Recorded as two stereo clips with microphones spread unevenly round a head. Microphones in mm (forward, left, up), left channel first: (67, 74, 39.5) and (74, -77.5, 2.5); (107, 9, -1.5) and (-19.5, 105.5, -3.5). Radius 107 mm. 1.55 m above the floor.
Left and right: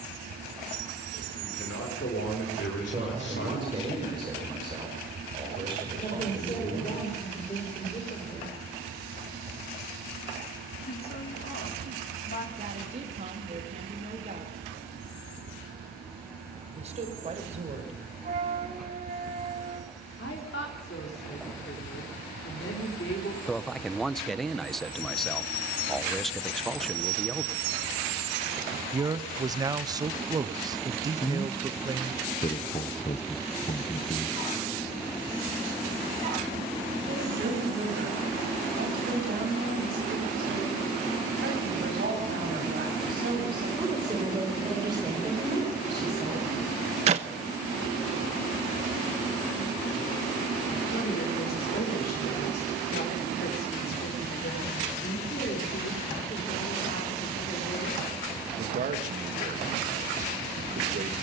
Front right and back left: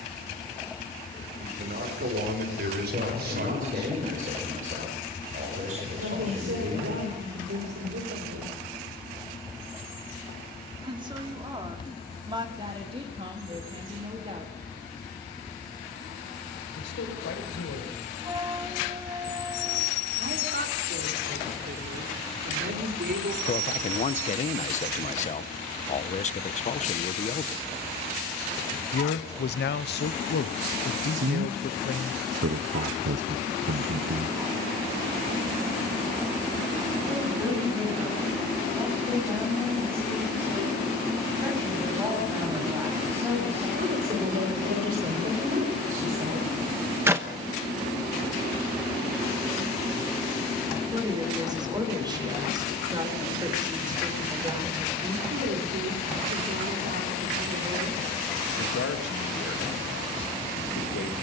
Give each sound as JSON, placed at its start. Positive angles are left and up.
{"t": 1.4, "sound": "a man speaking", "azimuth_deg": 120, "distance_m": 7.0}
{"t": 2.9, "sound": "a man speaking", "azimuth_deg": -160, "distance_m": 5.5}
{"t": 6.0, "sound": "a woman speaking", "azimuth_deg": 155, "distance_m": 5.5}
{"t": 10.8, "sound": "a woman speaking", "azimuth_deg": 80, "distance_m": 3.5}
{"t": 12.6, "sound": "a woman speaking", "azimuth_deg": -150, "distance_m": 3.0}
{"t": 16.8, "sound": "a woman speaking", "azimuth_deg": -40, "distance_m": 6.0}
{"t": 18.2, "sound": "a flute", "azimuth_deg": -140, "distance_m": 1.1}
{"t": 20.2, "sound": "a woman speaking", "azimuth_deg": 125, "distance_m": 4.0}
{"t": 23.5, "sound": "a man speaking", "azimuth_deg": 10, "distance_m": 1.0}
{"t": 28.9, "sound": "a man speaking", "azimuth_deg": -25, "distance_m": 1.0}
{"t": 31.1, "sound": "a man speaking", "azimuth_deg": 150, "distance_m": 0.7}
{"t": 37.1, "sound": "a woman speaking", "azimuth_deg": -135, "distance_m": 8.5}
{"t": 43.8, "sound": "a woman speaking", "azimuth_deg": -160, "distance_m": 5.5}
{"t": 47.1, "sound": "a clap", "azimuth_deg": -145, "distance_m": 0.8}
{"t": 50.9, "sound": "a woman speaking", "azimuth_deg": 80, "distance_m": 6.5}
{"t": 55.3, "sound": "a woman speaking", "azimuth_deg": 135, "distance_m": 5.0}
{"t": 58.6, "sound": "a man speaking", "azimuth_deg": -50, "distance_m": 2.5}